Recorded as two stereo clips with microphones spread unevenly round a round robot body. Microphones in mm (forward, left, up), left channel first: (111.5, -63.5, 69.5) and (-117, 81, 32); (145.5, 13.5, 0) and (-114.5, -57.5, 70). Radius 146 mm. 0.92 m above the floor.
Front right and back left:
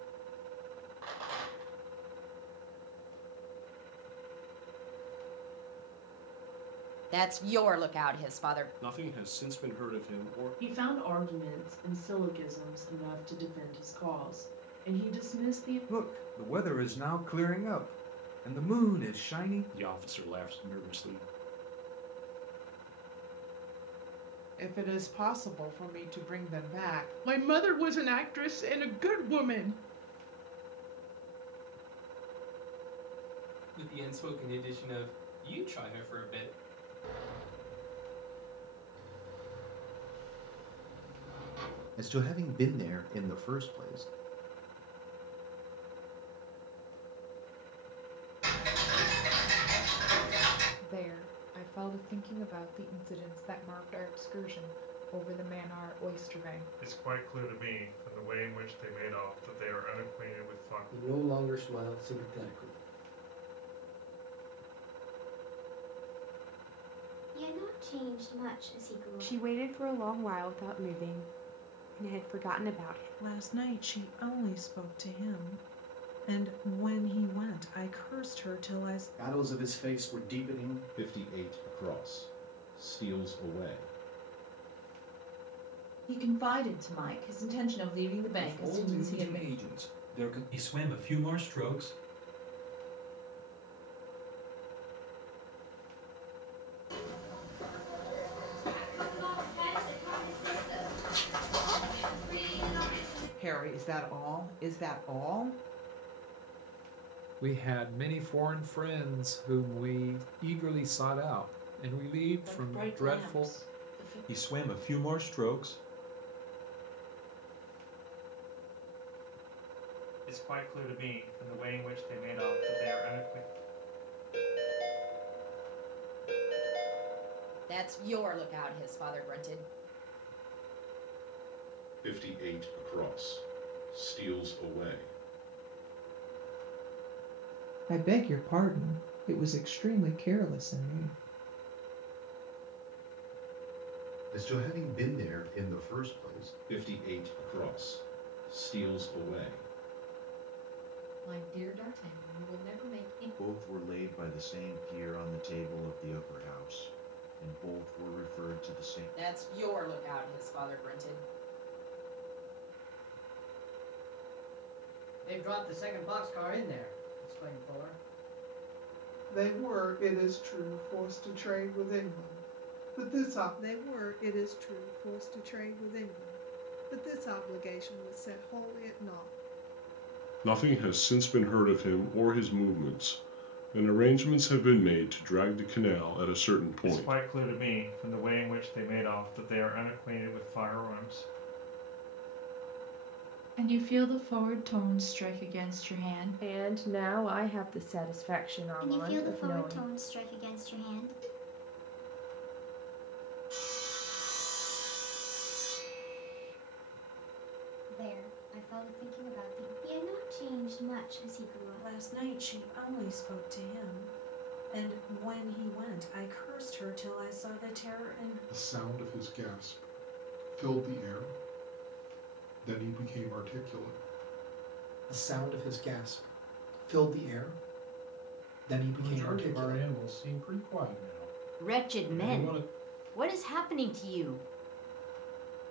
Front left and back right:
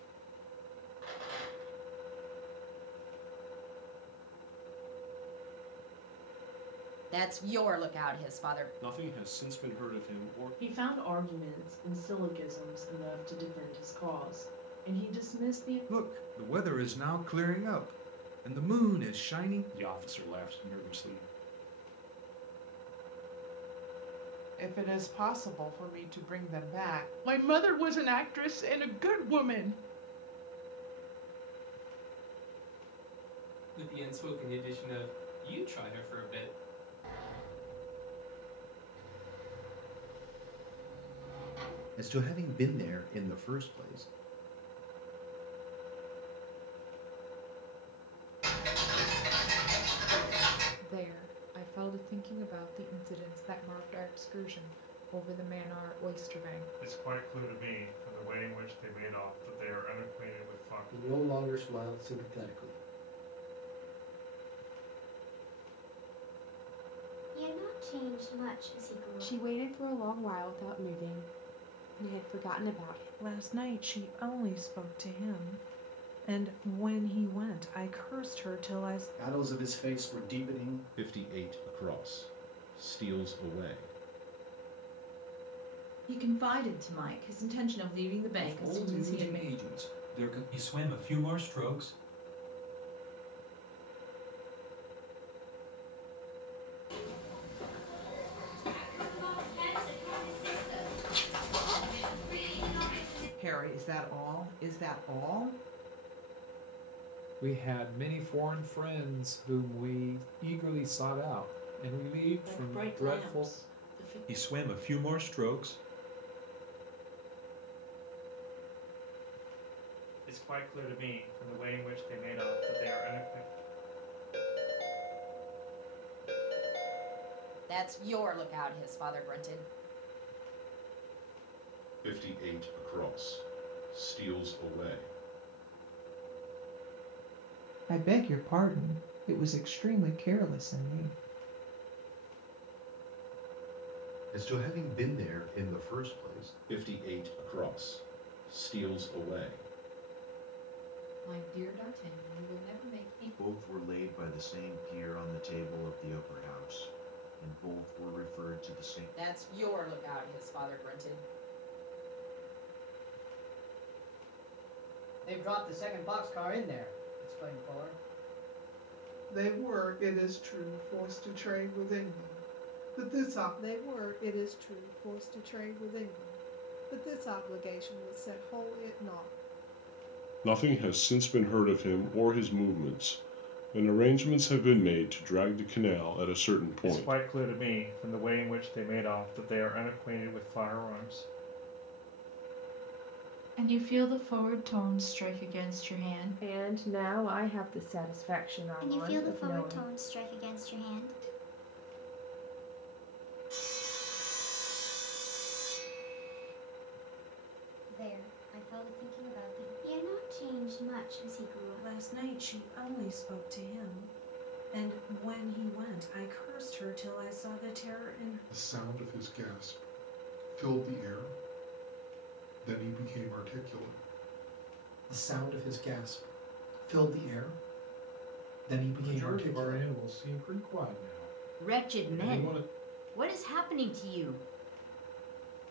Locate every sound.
1.0 s a rattle: 160° left, 1.3 m
7.1 s a woman speaking: 145° left, 0.5 m
8.8 s a man speaking: 170° left, 0.8 m
10.6 s a woman speaking: 165° left, 1.8 m
15.9 s a man speaking: 115° right, 0.7 m
19.7 s a man speaking: 175° left, 0.8 m
24.6 s a woman speaking: 165° right, 0.9 m
27.2 s a woman speaking: 165° right, 0.7 m
33.8 s a man speaking: 140° right, 3 m
37.0 s a sliding door: straight behind, 1.4 m
42.0 s a man speaking: 150° left, 0.7 m
48.4 s ticking: 155° right, 3 m
50.8 s a woman speaking: 125° right, 0.7 m
56.8 s a man speaking: 165° left, 2.5 m
60.9 s a man speaking: 140° right, 3 m
67.3 s a woman speaking: 125° right, 2.5 m
69.2 s a woman speaking: 75° left, 0.5 m
73.2 s a woman speaking: 65° right, 0.5 m
79.2 s a man speaking: 130° right, 1.9 m
81.0 s a man speaking: 110° right, 0.5 m
86.1 s a woman speaking: 110° right, 1.3 m
88.4 s a man speaking: 130° right, 1.4 m
90.5 s a man speaking: 175° left, 3 m
96.9 s a zipper: 45° left, 1.0 m
103.4 s a woman speaking: 135° right, 0.7 m
107.4 s a man speaking: 125° left, 0.7 m
112.5 s a woman speaking: 95° right, 1.9 m
114.3 s a man speaking: 110° right, 0.7 m
120.3 s a man speaking: 165° left, 1.9 m
122.4 s a ringtone: 100° right, 1.5 m
127.7 s a woman speaking: 150° right, 0.9 m
132.0 s a man speaking: 160° right, 2.5 m
137.9 s a woman speaking: 160° right, 0.6 m
144.3 s a man speaking: 170° right, 2.5 m
146.7 s a man speaking: 90° right, 1.7 m
151.2 s a woman speaking: 170° left, 2.5 m
153.4 s a man speaking: 40° left, 0.8 m
159.2 s a woman speaking: 165° right, 2 m
165.3 s a man speaking: 60° right, 1.4 m
169.3 s a woman speaking: 120° right, 1.8 m
173.6 s a woman speaking: straight ahead, 0.6 m
180.4 s a man speaking: 5° right, 0.5 m
186.8 s a man speaking: 50° right, 0.6 m
193.6 s a woman speaking: 170° right, 0.9 m
196.4 s a woman speaking: 85° left, 0.7 m
198.8 s a woman speaking: 10° left, 0.7 m
201.2 s a cowbell: 170° right, 1.6 m
203.5 s sawing: 140° right, 1.5 m
207.9 s a woman speaking: 155° right, 3 m
209.8 s a woman speaking: 150° right, 2 m
211.8 s a woman speaking: 140° right, 3 m
218.5 s a man speaking: 150° right, 1.6 m
225.1 s a man speaking: 165° right, 2.5 m
229.0 s a man speaking: 145° left, 1.8 m
231.6 s a man speaking: 130° right, 0.9 m